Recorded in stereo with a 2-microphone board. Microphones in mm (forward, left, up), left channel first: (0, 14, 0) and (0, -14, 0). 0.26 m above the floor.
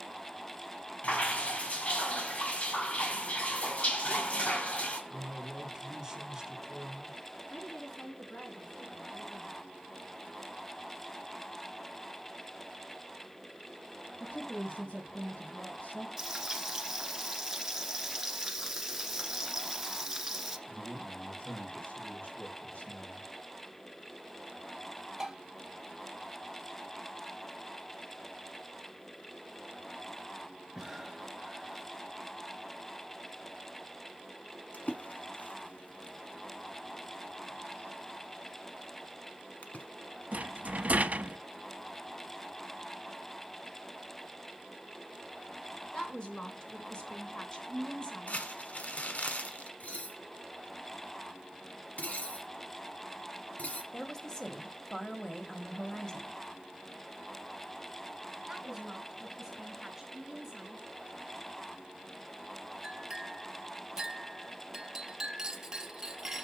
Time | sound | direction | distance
1.0 | dripping | 55° left (ahead or behind) | 2 m
5.1 | a man speaking | 20° right (ahead or behind) | 2.5 m
7.5 | a woman speaking | 60° left (ahead or behind) | 3.5 m
14.2 | a woman speaking | 50° left (ahead or behind) | 4 m
16.2 | frying | 15° right (ahead or behind) | 1.5 m
20.7 | a man speaking | 50° left (ahead or behind) | 4 m
25.2 | tapping | 10° right (ahead or behind) | 2.5 m
30.8 | breathing | 15° right (ahead or behind) | 1.1 m
34.7 | a splash | 70° left (ahead or behind) | 1.1 m
40.3 | a rattle | 65° right (ahead or behind) | 0.6 m
45.9 | a woman speaking | 30° left (ahead or behind) | 3.5 m
48.3 | crumpling | 60° left (ahead or behind) | 1.1 m
49.8 | dishes clattering | 65° left (ahead or behind) | 1.5 m
53.9 | a woman speaking | 20° left (ahead or behind) | 1.1 m
58.5 | a woman speaking | 20° right (ahead or behind) | 3 m
62.8 | a clink | 20° right (ahead or behind) | 1.4 m